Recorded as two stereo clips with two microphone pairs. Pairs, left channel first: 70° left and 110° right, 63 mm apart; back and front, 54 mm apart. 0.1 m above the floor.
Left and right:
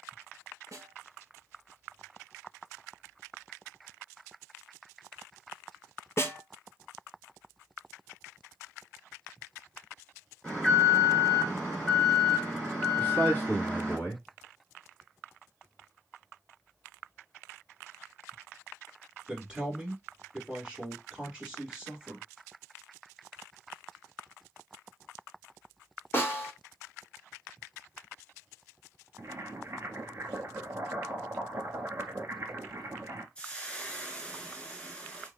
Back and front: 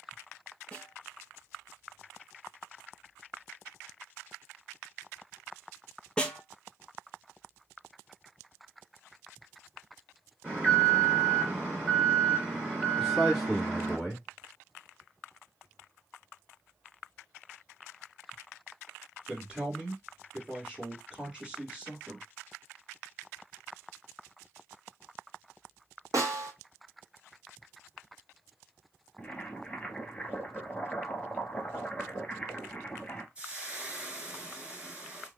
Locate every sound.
0.7 s a snare drum: 115° right, 0.6 m
6.2 s a snare drum: 105° left, 0.5 m
10.4 s an alarm: 25° left, 1.9 m
13.0 s a man speaking: 80° left, 1.6 m
19.3 s a man speaking: 55° right, 1.2 m
26.1 s a snare drum: 15° left, 0.8 m
29.2 s boiling: 115° right, 0.7 m
33.4 s frying: 25° left, 0.7 m